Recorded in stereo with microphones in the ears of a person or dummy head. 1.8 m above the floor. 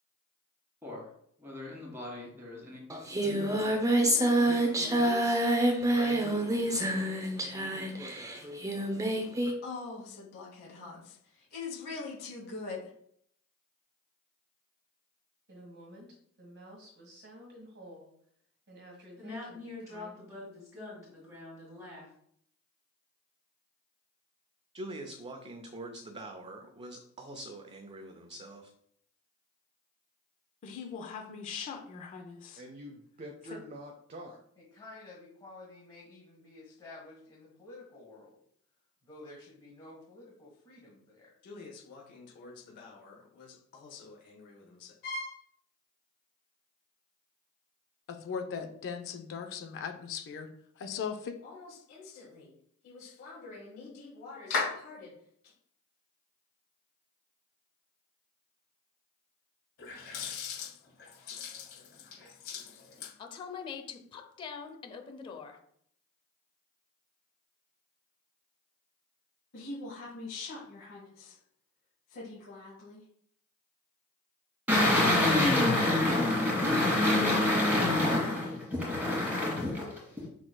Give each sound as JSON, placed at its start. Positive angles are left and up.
{"t": 0.8, "sound": "a man speaking", "side_deg": -10, "distance_m": 2.0}
{"t": 2.9, "sound": "singing", "side_deg": -25, "distance_m": 0.7}
{"t": 9.6, "sound": "a woman speaking", "side_deg": 80, "distance_m": 2.5}
{"t": 15.5, "sound": "a woman speaking", "side_deg": -70, "distance_m": 1.6}
{"t": 19.2, "sound": "a woman speaking", "side_deg": -15, "distance_m": 2.0}
{"t": 24.8, "sound": "a man speaking", "side_deg": -35, "distance_m": 0.6}
{"t": 30.6, "sound": "a woman speaking", "side_deg": 40, "distance_m": 0.6}
{"t": 32.6, "sound": "a man speaking", "side_deg": -45, "distance_m": 0.6}
{"t": 34.5, "sound": "a man speaking", "side_deg": 30, "distance_m": 1.7}
{"t": 41.4, "sound": "a man speaking", "side_deg": 55, "distance_m": 1.1}
{"t": 45.0, "sound": "a violin", "side_deg": 55, "distance_m": 3.0}
{"t": 48.1, "sound": "a woman speaking", "side_deg": 65, "distance_m": 0.7}
{"t": 51.4, "sound": "a woman speaking", "side_deg": 55, "distance_m": 2.5}
{"t": 54.5, "sound": "a clap", "side_deg": 80, "distance_m": 2.5}
{"t": 59.8, "sound": "a running tap", "side_deg": 75, "distance_m": 3.0}
{"t": 63.2, "sound": "a woman speaking", "side_deg": 30, "distance_m": 0.7}
{"t": 69.5, "sound": "a woman speaking", "side_deg": 80, "distance_m": 1.9}
{"t": 74.7, "sound": "a drill", "side_deg": -5, "distance_m": 1.9}